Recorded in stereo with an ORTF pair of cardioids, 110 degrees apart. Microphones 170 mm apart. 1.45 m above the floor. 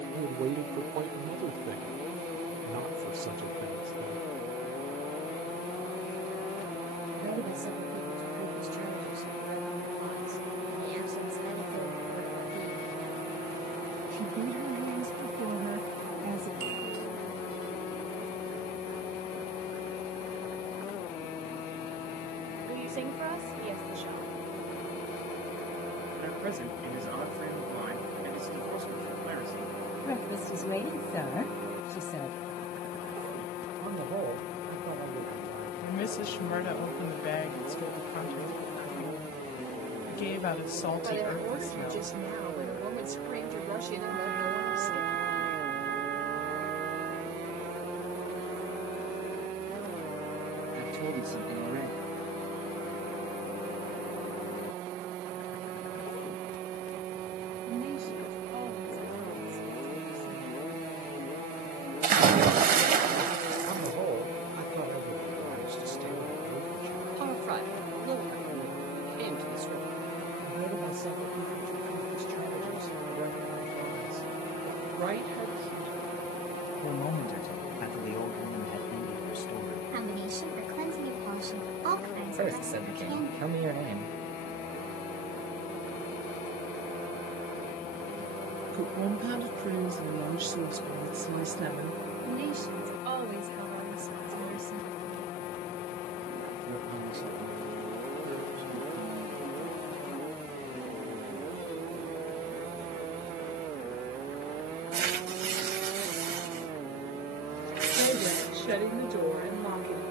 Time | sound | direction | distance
0.1 | a man speaking | 65° right | 0.7 m
7.1 | a woman speaking | 70° right | 2.5 m
14.1 | a woman speaking | 65° right | 1.6 m
16.6 | a chime | 70° right | 1.9 m
22.7 | a woman speaking | 40° right | 0.6 m
26.2 | a man speaking | 65° right | 1.9 m
30.1 | a woman speaking | 15° left | 0.6 m
33.8 | a man speaking | 60° right | 0.8 m
35.8 | a woman speaking | 60° left | 0.7 m
41.0 | a woman speaking | 50° right | 0.7 m
44.0 | a trumpet | 65° right | 1.9 m
50.8 | a man speaking | 70° right | 1.7 m
57.6 | a woman speaking | 70° right | 2.5 m
62.0 | a splash | 55° right | 0.9 m
63.6 | a man speaking | 65° right | 0.9 m
67.2 | a man speaking | 65° right | 0.7 m
70.4 | a woman speaking | 55° right | 0.7 m
74.7 | a woman speaking | 65° right | 1.0 m
76.8 | a man speaking | 55° left | 0.8 m
79.9 | a woman speaking | 60° right | 1.3 m
82.4 | a man speaking | 60° right | 0.8 m
88.7 | a woman speaking | 60° right | 1.6 m
92.2 | a woman speaking | 60° right | 0.9 m
96.7 | a man speaking | 70° right | 1.7 m
104.9 | tearing paper | 65° right | 1.2 m
108.0 | a woman speaking | 70° right | 2 m